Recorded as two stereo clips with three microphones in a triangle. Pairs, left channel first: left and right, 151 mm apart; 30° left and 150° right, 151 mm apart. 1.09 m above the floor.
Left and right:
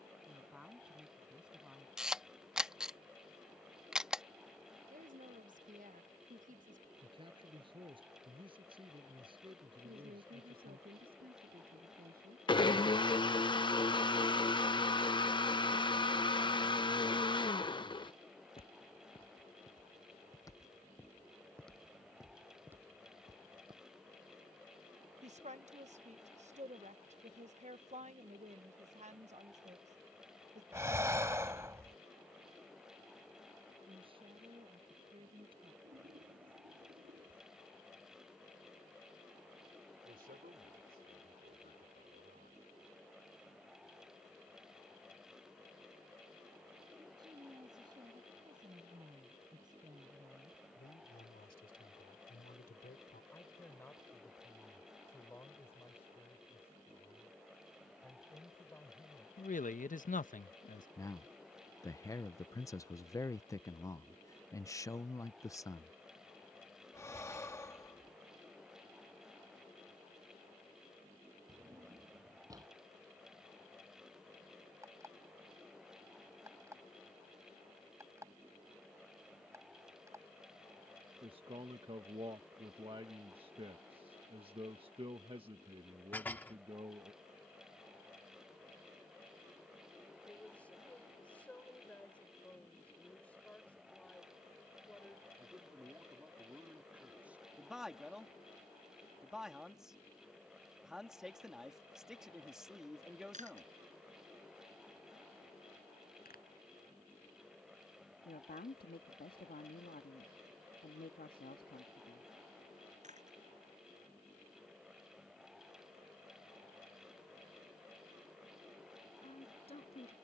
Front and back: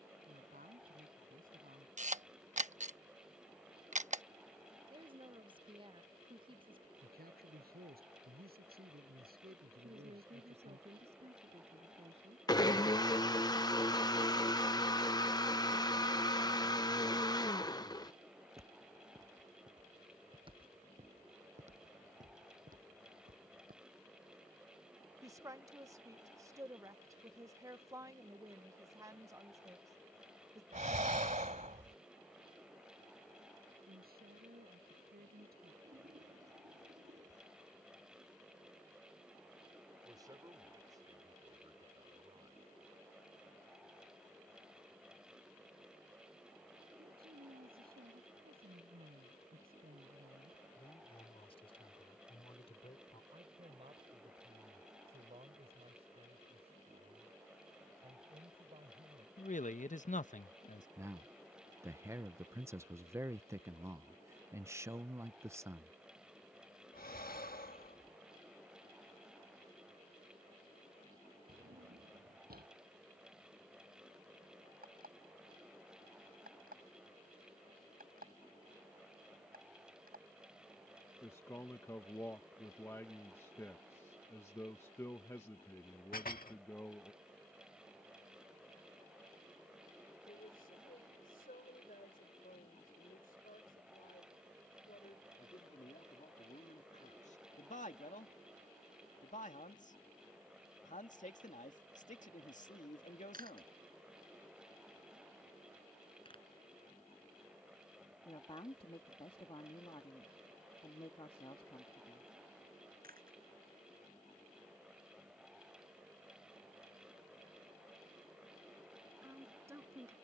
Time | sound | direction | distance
0.3 | a woman speaking | 175° right | ?
2.0 | a camera shutter | 175° right | ?
4.9 | a woman speaking | 95° right | ?
7.0 | a man speaking | 145° right | ?
9.8 | a woman speaking | 100° right | ?
12.5 | a blender | 70° left | ?
18.6 | footsteps | 140° left | ?
25.2 | a woman speaking | 85° right | ?
30.7 | breathing | 160° right | ?
33.9 | a woman speaking | 145° right | ?
35.8 | a splash | 110° right | ?
40.0 | a man speaking | 85° right | ?
47.0 | a woman speaking | 155° right | ?
50.8 | a man speaking | 80° left | ?
53.3 | a man speaking | 165° left | ?
59.4 | a man speaking | 60° left | ?
61.0 | a man speaking | 150° left | ?
66.9 | breathing | 20° left | ?
71.5 | a drawer | 155° right | ?
74.8 | an alarm clock | 160° right | ?
81.2 | a man speaking | 40° right | ?
86.1 | dishes clattering | 10° left | ?
90.3 | a woman speaking | 10° left | ?
95.4 | a man speaking | 10° right | ?
97.6 | a man speaking | 5° right | ?
103.3 | chewing | 125° right | ?
106.2 | a pop | 85° left | ?
108.2 | a woman speaking | 85° left | ?
113.0 | chewing | 130° right | ?
119.2 | a woman speaking | 135° left | ?